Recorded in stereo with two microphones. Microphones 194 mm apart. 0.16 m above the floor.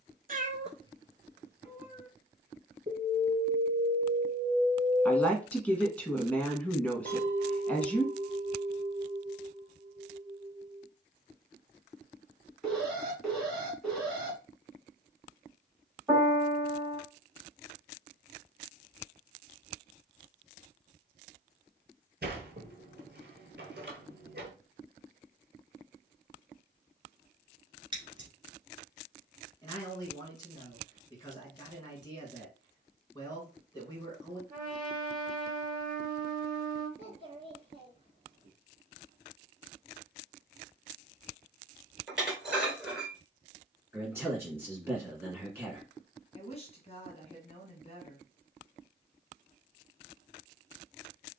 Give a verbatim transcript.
I like to give it to a man who knows it. As you... And I only wanted to know because I got an idea that, well, that we were only... Her intelligence is better than her character. I wish to God I had known him better.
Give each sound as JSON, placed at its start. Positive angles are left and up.
{"t": 0.3, "sound": "a cat meowing", "side_deg": -45, "distance_m": 0.5}
{"t": 2.9, "sound": "an alarm", "side_deg": -10, "distance_m": 3.0}
{"t": 5.0, "sound": "a woman speaking", "side_deg": 10, "distance_m": 1.2}
{"t": 7.0, "sound": "a clink", "side_deg": -45, "distance_m": 1.4}
{"t": 12.6, "sound": "an alarm", "side_deg": 0, "distance_m": 2.0}
{"t": 16.1, "sound": "a piano", "side_deg": -15, "distance_m": 2.5}
{"t": 22.2, "sound": "a sliding door", "side_deg": -60, "distance_m": 1.2}
{"t": 27.9, "sound": "scissors", "side_deg": -25, "distance_m": 1.3}
{"t": 29.6, "sound": "a man speaking", "side_deg": 20, "distance_m": 1.8}
{"t": 34.5, "sound": "a trumpet", "side_deg": -40, "distance_m": 2.5}
{"t": 37.0, "sound": "a child speaking", "side_deg": -30, "distance_m": 1.5}
{"t": 42.1, "sound": "dishes clattering", "side_deg": -5, "distance_m": 2.0}
{"t": 43.9, "sound": "a man speaking", "side_deg": -10, "distance_m": 2.0}
{"t": 46.3, "sound": "a woman speaking", "side_deg": 35, "distance_m": 1.6}